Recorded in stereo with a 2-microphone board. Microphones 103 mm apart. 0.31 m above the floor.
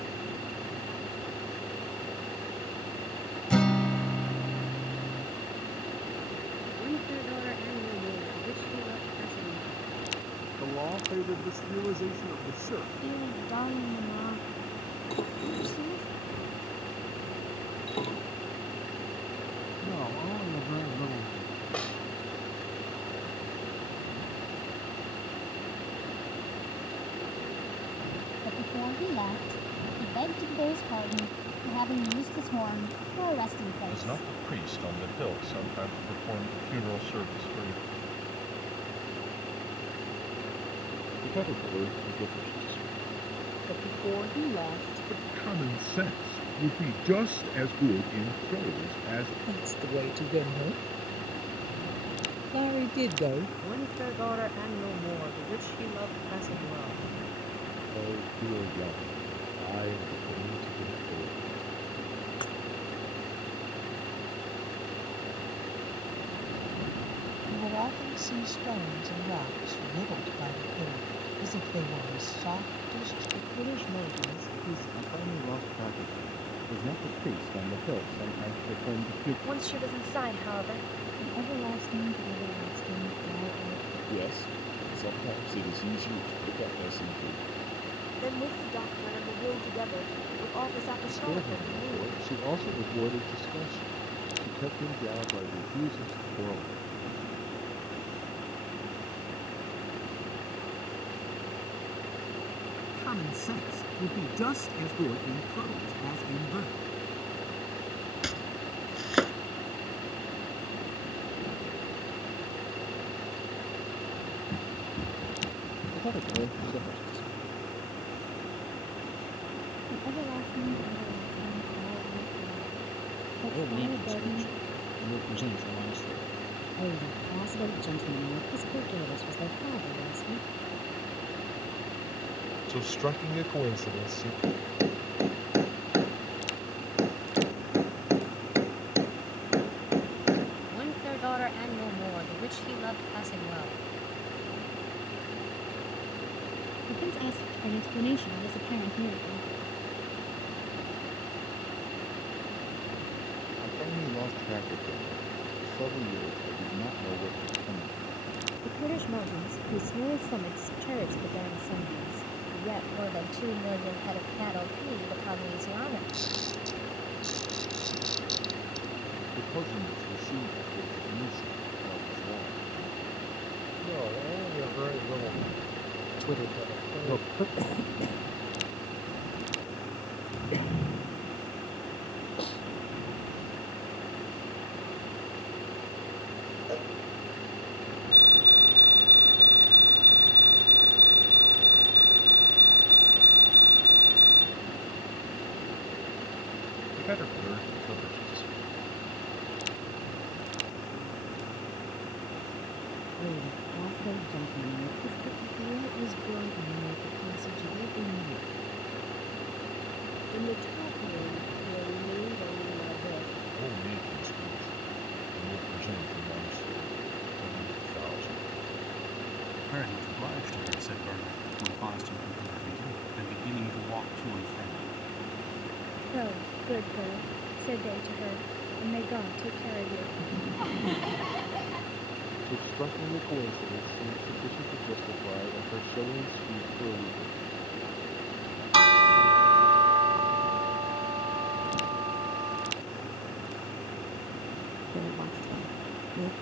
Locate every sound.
3.5 s a guitar: 10° left (ahead or behind)
6.8 s a woman speaking: 15° right (ahead or behind)
10.6 s a man speaking: 25° right (ahead or behind)
13.0 s a woman speaking: 65° left (ahead or behind)
15.1 s dishes clattering: 75° left (ahead or behind)
19.8 s a man speaking: 60° left (ahead or behind)
21.7 s a snare drum: 10° left (ahead or behind)
28.4 s a woman speaking: 60° left (ahead or behind)
33.9 s a man speaking: 5° right (ahead or behind)
41.2 s a man speaking: 20° left (ahead or behind)
43.7 s a woman speaking: 30° left (ahead or behind)
45.1 s a man speaking: 15° right (ahead or behind)
49.5 s a woman speaking: 70° right (ahead or behind)
53.6 s a woman speaking: 25° right (ahead or behind)
57.9 s a man speaking: 40° right (ahead or behind)
62.4 s breaking glass: 50° left (ahead or behind)
67.5 s a woman speaking: 45° right (ahead or behind)
73.3 s a woman speaking: 65° left (ahead or behind)
75.0 s a man speaking: 60° left (ahead or behind)
76.7 s a man speaking: 5° right (ahead or behind)
79.5 s a woman speaking: 10° right (ahead or behind)
81.2 s a woman speaking: 20° right (ahead or behind)
84.1 s a man speaking: 65° left (ahead or behind)
88.2 s a woman speaking: 30° left (ahead or behind)
91.1 s a man speaking: centre (ahead or behind)
102.8 s a man speaking: 30° left (ahead or behind)
108.2 s chopping: 5° right (ahead or behind)
114.5 s running footsteps: 50° left (ahead or behind)
116.0 s a man speaking: 60° left (ahead or behind)
119.9 s a woman speaking: 15° right (ahead or behind)
123.5 s a man speaking: 80° left
126.8 s a woman speaking: 70° left (ahead or behind)
132.7 s a man speaking: 5° left (ahead or behind)
134.4 s a thud: 25° right (ahead or behind)
140.7 s a woman speaking: 5° left (ahead or behind)
146.9 s a woman speaking: 75° left (ahead or behind)
153.6 s a man speaking: 30° left (ahead or behind)
158.6 s a woman speaking: 20° left (ahead or behind)
162.9 s a woman speaking: 40° right (ahead or behind)
166.1 s a camera shutter: 5° left (ahead or behind)
169.4 s a man speaking: 35° left (ahead or behind)
173.8 s a man speaking: 20° right (ahead or behind)
176.2 s a man speaking: 60° left (ahead or behind)
177.6 s a cough: 80° left
182.4 s a snare drum: 65° left (ahead or behind)
186.7 s a cowbell: 35° right (ahead or behind)
188.1 s a fire alarm: 25° left (ahead or behind)
197.0 s a man speaking: 15° right (ahead or behind)
203.2 s a woman speaking: 70° left (ahead or behind)
205.4 s a woman speaking: 40° right (ahead or behind)
210.3 s a woman speaking: 70° left (ahead or behind)
213.5 s a man speaking: 25° right (ahead or behind)
219.7 s a man speaking: 5° right (ahead or behind)
226.1 s a woman speaking: 15° right (ahead or behind)
230.2 s laughter: centre (ahead or behind)
232.4 s a man speaking: 15° left (ahead or behind)
238.7 s a bell: 65° right (ahead or behind)
244.9 s a woman speaking: 75° right (ahead or behind)